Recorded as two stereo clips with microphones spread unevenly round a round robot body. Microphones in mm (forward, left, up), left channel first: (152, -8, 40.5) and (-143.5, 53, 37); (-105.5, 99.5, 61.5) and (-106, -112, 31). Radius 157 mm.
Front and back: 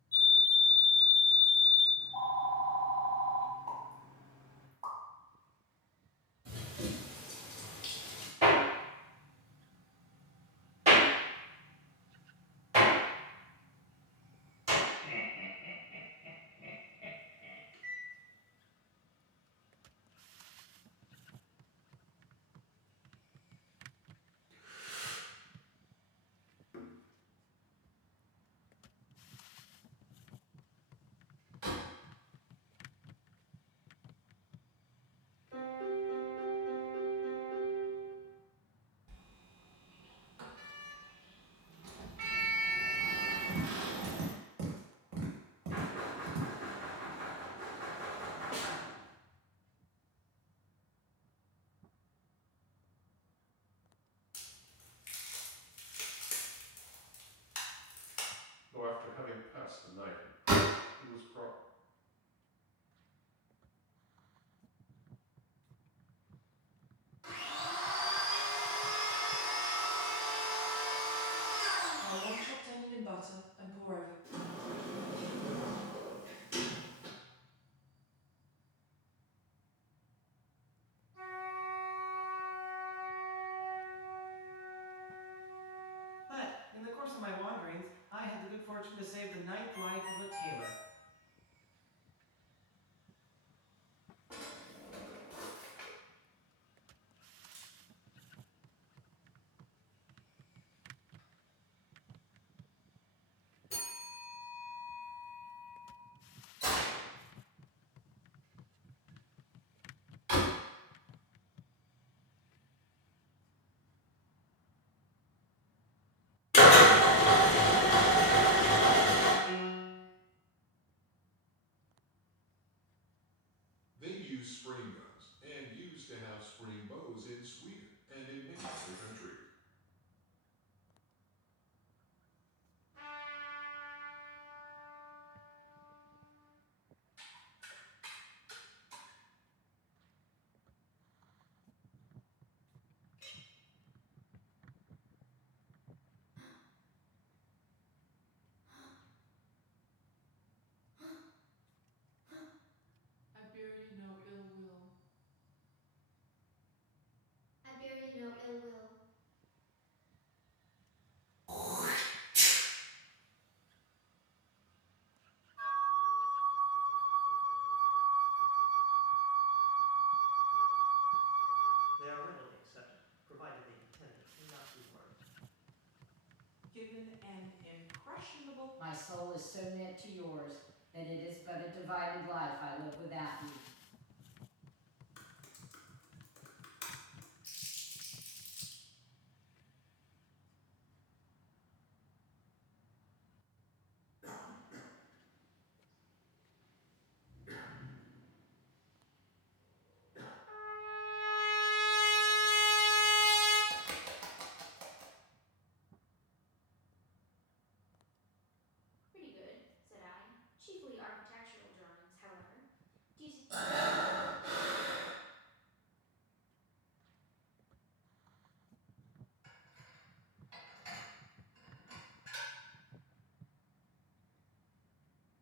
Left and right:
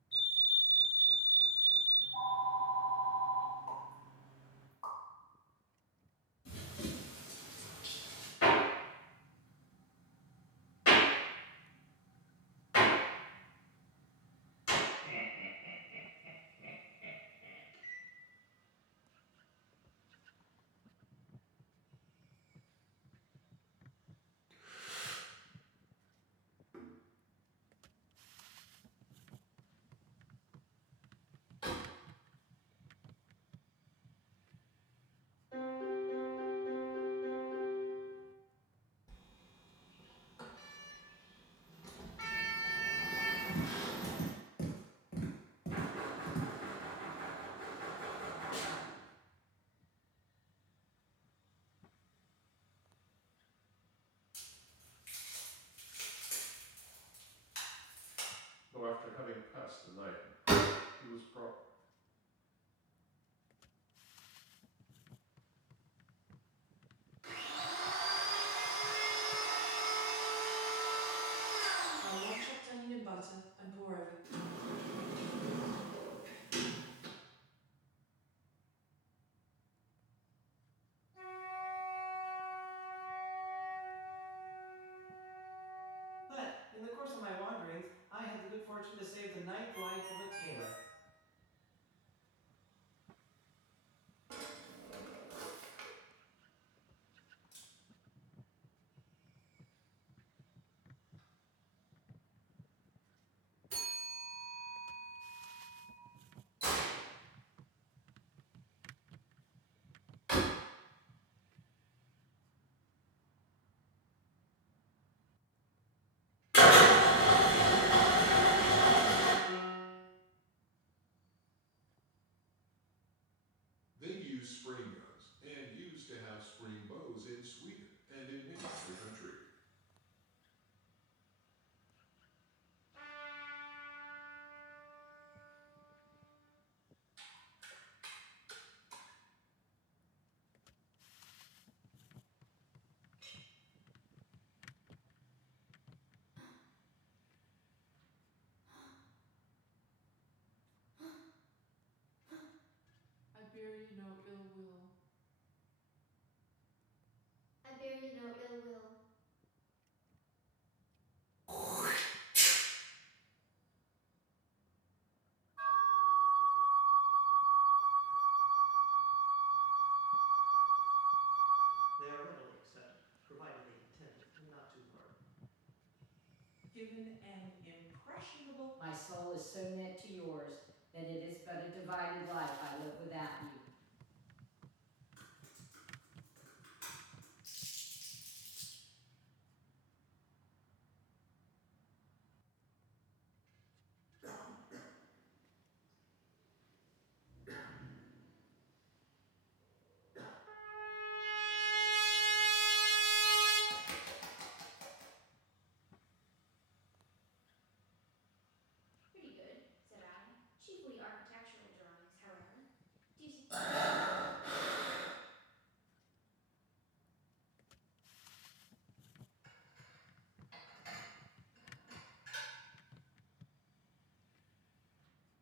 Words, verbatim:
Though after having passed the night, he was brought. I'll one chopped onion and butter and pour over. But in the course of my wanderings, I had the good fortune to save the ninth life of a tailor. They used spring guns and used to have spring bows in Sweden and in many other countries. I bear you no ill will. I bear you no ill will. They are readily accepted, provided the intent is not too hard. Given and impressionable. My soul is so knit to yours that it is but a divided life I live without you. Chiefly architectural drawings, however. Do you see?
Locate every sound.
0.1 s a fire alarm: 170° right, 1.7 m
2.0 s a phone ringing: 65° left, 0.9 m
3.7 s a pop: 100° left, 0.9 m
6.5 s running footsteps: 110° left, 0.9 m; by 8.3 s 25° left, 0.7 m
8.4 s hammering: 100° left, 0.8 m
15.0 s laughter: 30° left, 0.8 m
17.7 s a microwave: 130° left, 1.5 m
24.5 s breathing: 170° right, 0.6 m
26.7 s knocking: 25° right, 0.5 m
31.6 s a door slam: 160° left, 1.2 m
35.5 s a piano: 155° left, 0.9 m
39.1 s a sliding door: 170° left, 0.6 m
43.5 s tapping: 140° left, 0.8 m
45.7 s knocking: 140° right, 0.9 m
48.5 s a snare drum: 100° left, 0.6 m
54.3 s a crack: 45° left, 0.8 m
58.7 s a man speaking: 95° left, 1.5 m
60.5 s a door slam: 165° right, 1.5 m
67.2 s a blender: 120° right, 0.9 m
72.0 s a woman speaking: 75° right, 1.0 m
74.2 s a sliding door: 110° right, 0.5 m
81.1 s a flute: 165° right, 1.6 m
86.3 s a man speaking: 170° left, 1.5 m
89.7 s a ringtone: 115° right, 0.6 m
94.3 s a drawer: 105° right, 0.6 m
97.5 s a camera shutter: 120° left, 0.9 m
103.7 s a bell: 75° right, 1.2 m
106.6 s a gunshot: 130° right, 1.3 m
110.3 s a door slam: 175° right, 1.5 m
116.5 s a drill: 55° left, 0.7 m
119.5 s a piano: 60° right, 0.7 m
124.0 s a man speaking: 130° right, 1.0 m
128.6 s a drawer: 155° right, 1.1 m
132.9 s a trumpet: 175° right, 1.4 m
137.2 s footsteps: 110° right, 0.8 m; by 139.2 s 170° right, 1.2 m
143.2 s a clink: 15° right, 0.5 m
146.4 s a gasp: 150° right, 0.8 m
153.3 s a woman speaking: 175° left, 0.8 m
157.6 s a woman speaking: 175° right, 1.7 m
161.5 s throat clearing: 175° left, 1.1 m
165.6 s a flute: 165° right, 1.9 m
172.0 s a man speaking: 135° right, 0.9 m
176.6 s a woman speaking: 105° left, 1.4 m
178.8 s a woman speaking: 155° right, 1.7 m
185.2 s typing on a keyboard: 25° left, 0.5 m
187.4 s crumpling: 70° left, 0.6 m
194.2 s a cough: 145° right, 1.6 m
200.5 s a trumpet: 175° left, 1.1 m
203.7 s a bird: 135° left, 0.5 m
209.1 s a woman speaking: 65° left, 0.9 m
213.5 s breathing: 175° left, 0.6 m
219.4 s dishes clattering: 135° left, 1.5 m